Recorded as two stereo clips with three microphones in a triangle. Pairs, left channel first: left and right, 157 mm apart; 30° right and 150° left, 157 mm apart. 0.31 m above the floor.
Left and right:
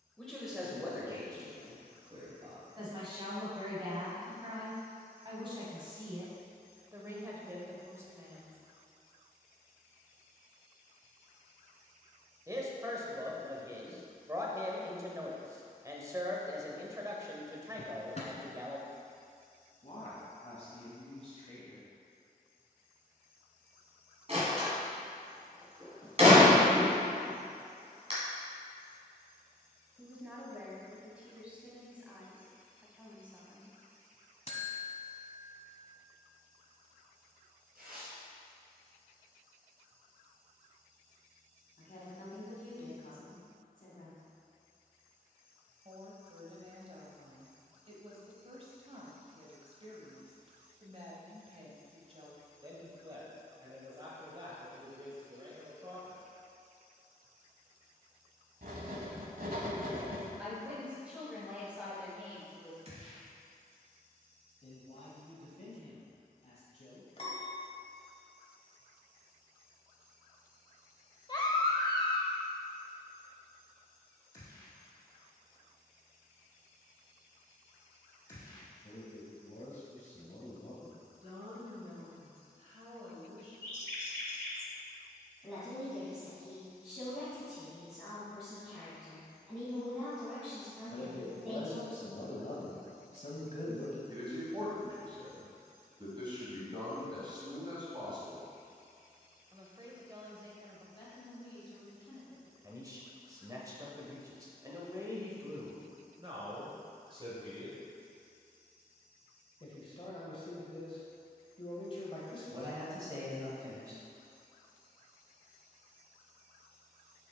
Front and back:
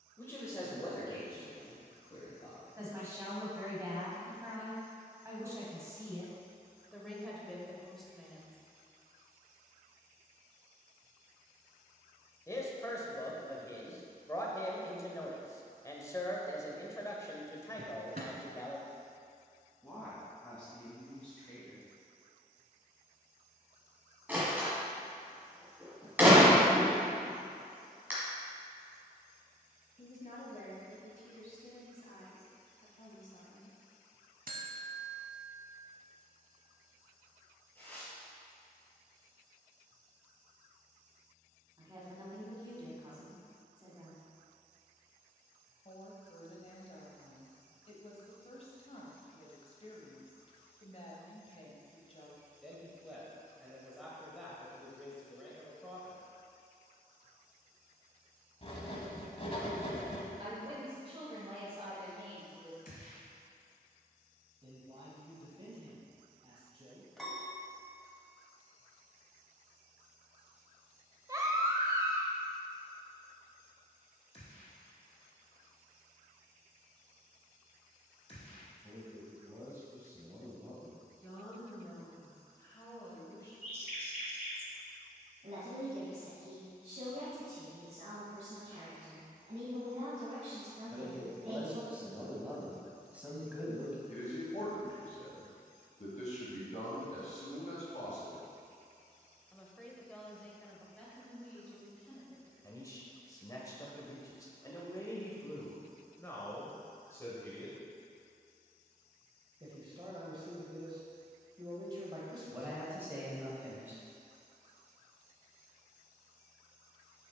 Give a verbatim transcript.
Which of us has a weather gauge again? queried Bob. Does my shower look very bad? He cried. I wish I could see it. The ring had been the postman's. This first book of his brought him into notice, and served as an introduction to Tycho and to Galileo. Why? asked the amused trader. He was not aware that the tears stood in his eyes at Helen's suffering. I can't have nothing with you, dear cousin, said Ralph. Poor Ferdinand Armine. It was the first time he had experienced the maddening pangs of jealousy. Then he fled, and it was after that that he was raised to the rank of a prophet. I wouldn't see children lay aside their games with... Then why do you defend him? asked Joe. Or if it was for some other lover? John Melville, how I wish... Latterly, dear Miss Becky, show rectitude as all personal character, and even without directions from but him, if it was for some other lover, some good-looking... It is important, she said, that this should be done as soon as possible. I'm afraid the fellow is a kind of a Matthew Louise or Lieutenant Ritter. And he snatched up the breeches, and away he flew. No, said the idiot. If you start on receiving this, you will return by Christmas. What I have to say is not finished.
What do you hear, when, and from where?
0.2 s a man speaking: 20° left, 1.3 m; by 2.7 s 70° right, 1.9 m
2.8 s a woman speaking: 140° right, 1.9 m
6.9 s a woman speaking: 115° right, 1.1 m
12.5 s a man speaking: 60° right, 0.9 m
17.8 s a drawer: 130° left, 0.9 m
19.8 s a woman speaking: 50° left, 1.6 m
24.3 s a door slam: 130° right, 2 m
30.0 s a woman speaking: 10° right, 1.8 m
34.5 s a buzzer: 135° left, 0.8 m
37.8 s tearing paper: 110° right, 2 m
41.8 s a woman speaking: 90° left, 1.9 m
45.9 s a woman speaking: 60° right, 1.2 m
52.6 s a man speaking: 120° right, 1.2 m
58.6 s writing: 75° right, 1.1 m
60.4 s a woman speaking: 170° right, 2.0 m
62.9 s a gunshot: 45° right, 2.0 m
64.6 s a man speaking: 105° left, 1.6 m
67.2 s a piano: 60° left, 1.1 m
71.3 s a baby crying: 105° left, 0.7 m
74.3 s a gunshot: 20° left, 2 m
78.8 s a man speaking: 80° left, 2 m
81.1 s a woman speaking: 90° right, 1.4 m
83.6 s a bird: 20° left, 2 m
85.4 s a woman speaking: 175° right, 2.5 m
90.9 s a man speaking: 70° left, 1.4 m
94.1 s a man speaking: 40° right, 2.5 m
99.5 s a woman speaking: 105° right, 1.0 m
100.9 s a woman speaking: 50° left, 1.9 m
102.6 s a man speaking: 60° right, 1.1 m
106.2 s a man speaking: 90° right, 1.0 m
109.6 s a man speaking: 115° left, 1.7 m
112.5 s a man speaking: 140° right, 1.3 m